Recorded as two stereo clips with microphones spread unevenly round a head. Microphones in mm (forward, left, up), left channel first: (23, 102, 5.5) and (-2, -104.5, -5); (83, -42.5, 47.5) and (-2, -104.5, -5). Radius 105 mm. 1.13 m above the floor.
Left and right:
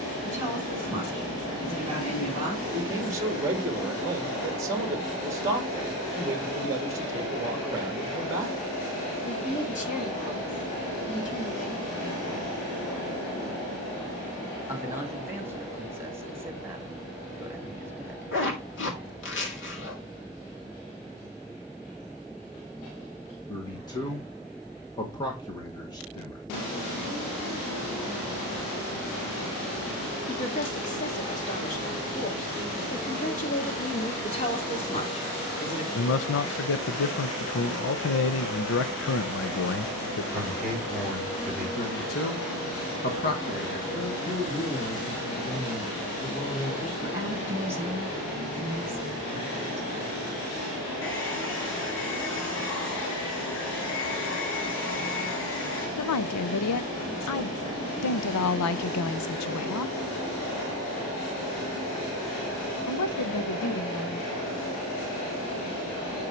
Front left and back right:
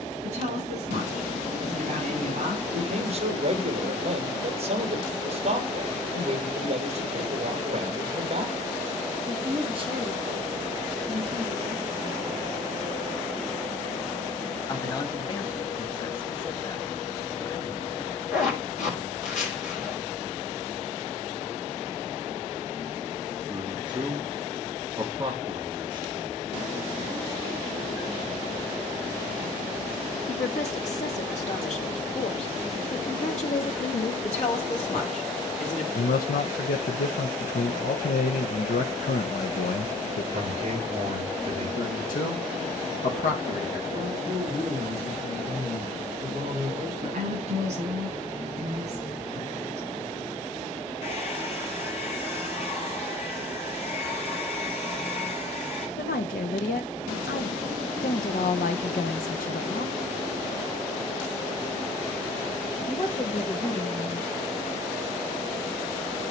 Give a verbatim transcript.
Tell us the smart tips. Has he got any of them? He eats her regular at lunch, but some other people stop there and wait for the others to take a walk around and come back. 你可以劝他，你可以劝他。A larger family consists of sister and two children. thirty-two. Approximators. If your best successor established a force, you congratulatedly move to tell us this much. Is it You must not forget the difference between alternating and direct current, my boy. It came on to the thirty-two. Approximators. Outdoors life is Come on, dear Lydia. I don't at all like you going such a way off. What could we be doing, Mom?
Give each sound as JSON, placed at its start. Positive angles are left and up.
{"t": 0.2, "sound": "a woman speaking", "azimuth_deg": -175, "distance_m": 4.5}
{"t": 2.7, "sound": "a man speaking", "azimuth_deg": -175, "distance_m": 1.9}
{"t": 9.2, "sound": "a woman speaking", "azimuth_deg": 140, "distance_m": 2.5}
{"t": 14.7, "sound": "a man speaking", "azimuth_deg": -15, "distance_m": 1.8}
{"t": 18.3, "sound": "a zipper", "azimuth_deg": 50, "distance_m": 3.0}
{"t": 23.5, "sound": "a man speaking", "azimuth_deg": 155, "distance_m": 1.4}
{"t": 30.3, "sound": "a woman speaking", "azimuth_deg": 30, "distance_m": 2.0}
{"t": 34.2, "sound": "a woman speaking", "azimuth_deg": 20, "distance_m": 2.5}
{"t": 36.0, "sound": "a man speaking", "azimuth_deg": 60, "distance_m": 0.7}
{"t": 40.3, "sound": "a man speaking", "azimuth_deg": 170, "distance_m": 4.5}
{"t": 41.8, "sound": "a man speaking", "azimuth_deg": 40, "distance_m": 1.5}
{"t": 43.9, "sound": "a man speaking", "azimuth_deg": 160, "distance_m": 6.5}
{"t": 47.0, "sound": "a woman speaking", "azimuth_deg": -175, "distance_m": 5.5}
{"t": 51.0, "sound": "a hair dryer", "azimuth_deg": 60, "distance_m": 3.0}
{"t": 56.0, "sound": "a woman speaking", "azimuth_deg": 75, "distance_m": 0.7}
{"t": 62.9, "sound": "a woman speaking", "azimuth_deg": 100, "distance_m": 1.1}